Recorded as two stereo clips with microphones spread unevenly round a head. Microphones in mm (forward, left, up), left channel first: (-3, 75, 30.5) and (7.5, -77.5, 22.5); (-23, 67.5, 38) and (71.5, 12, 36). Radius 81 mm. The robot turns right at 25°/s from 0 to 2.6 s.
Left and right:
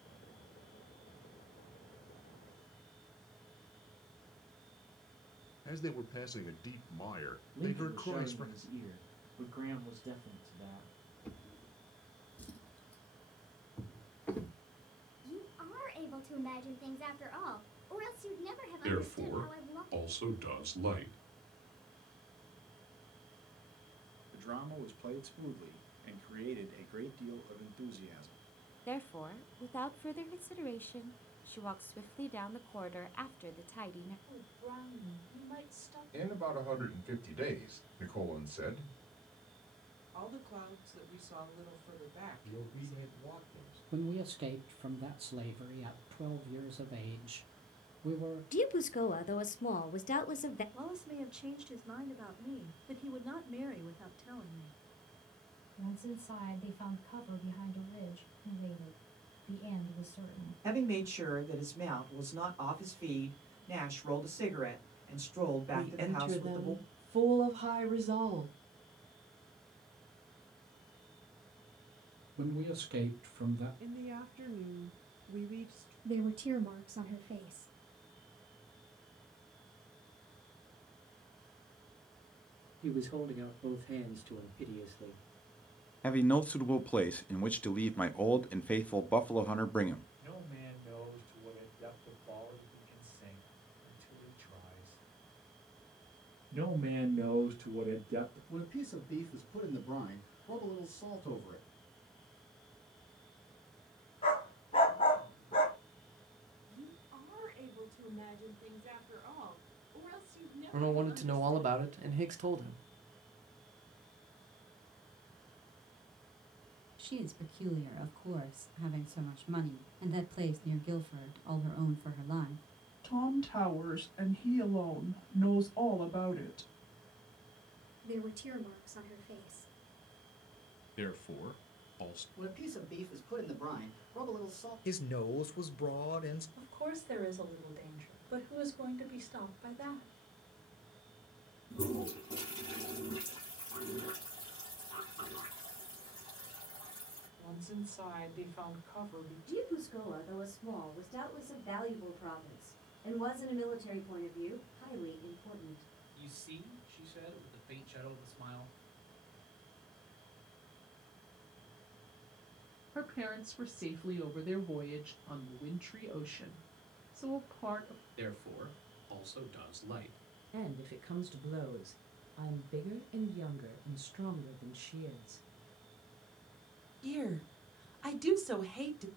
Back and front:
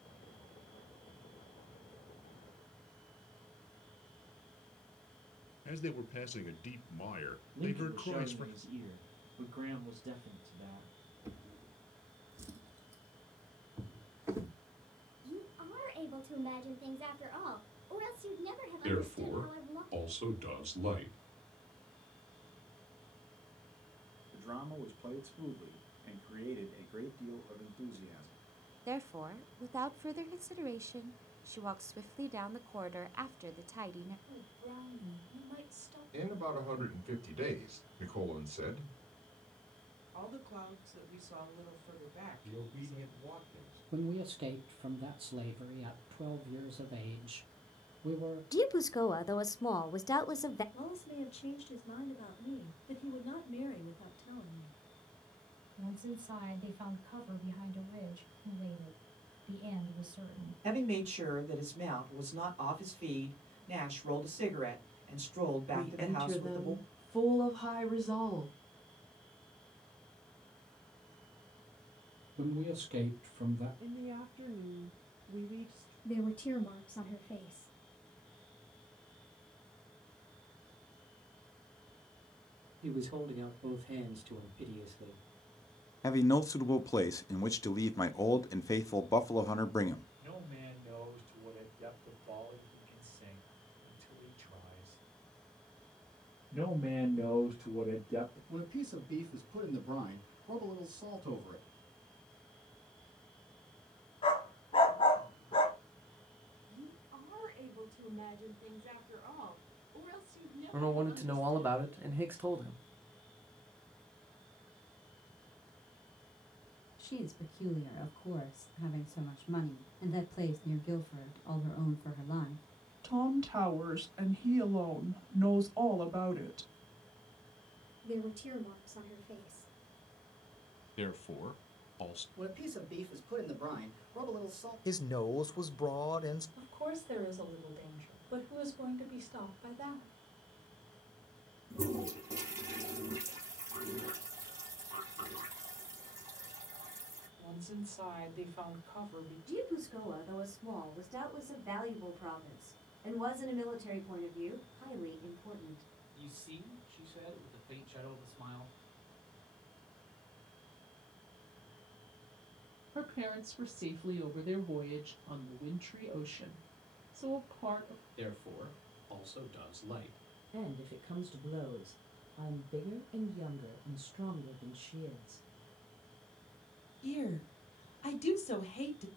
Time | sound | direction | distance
5.7 | a man speaking | 160° left | 0.7 m
7.5 | a man speaking | 15° right | 0.9 m
11.2 | a drawer | 25° left | 0.8 m
15.2 | a woman speaking | 5° left | 1.4 m
18.8 | a man speaking | 65° right | 1.9 m
24.3 | a man speaking | 100° right | 1.1 m
28.9 | a woman speaking | 20° left | 0.6 m
34.3 | a woman speaking | 15° right | 3.5 m
36.1 | a man speaking | 5° right | 3 m
40.1 | a woman speaking | 30° right | 2 m
42.4 | a man speaking | 30° left | 3.5 m
43.9 | a man speaking | 45° right | 0.9 m
48.5 | a woman speaking | 100° left | 0.5 m
50.7 | a woman speaking | 170° right | 1.1 m
55.8 | a woman speaking | 20° left | 4.5 m
60.6 | a man speaking | 15° right | 3 m
65.7 | a woman speaking | 125° right | 1.0 m
72.4 | a man speaking | 65° right | 1.3 m
73.8 | a woman speaking | 75° right | 0.6 m
76.0 | a woman speaking | 130° right | 0.8 m
82.8 | a man speaking | 10° right | 4.5 m
86.0 | a man speaking | 170° left | 0.5 m
90.2 | a man speaking | 10° right | 3 m
96.5 | a man speaking | 115° right | 1.1 m
98.5 | a man speaking | 20° left | 4 m
104.2 | a dog barking | 135° left | 0.9 m
106.7 | a woman speaking | 40° right | 2 m
110.7 | a man speaking | 100° right | 0.9 m
117.0 | a woman speaking | 145° right | 1.1 m
123.0 | a woman speaking | 30° left | 2.0 m
128.0 | a woman speaking | 65° right | 2 m
131.0 | a man speaking | 125° left | 0.7 m
132.4 | a man speaking | 10° left | 4 m
134.8 | a man speaking | 100° left | 0.6 m
136.6 | a woman speaking | 60° right | 2.5 m
141.7 | a toilet flushing | 30° left | 4 m
147.4 | a woman speaking | 5° right | 2.5 m
149.5 | a woman speaking | 30° left | 2.5 m
156.2 | a man speaking | 75° right | 2.5 m
162.9 | a woman speaking | 5° right | 1.2 m
168.2 | a man speaking | 75° right | 2 m
170.5 | a woman speaking | 75° right | 0.8 m
177.0 | a woman speaking | 175° right | 1.1 m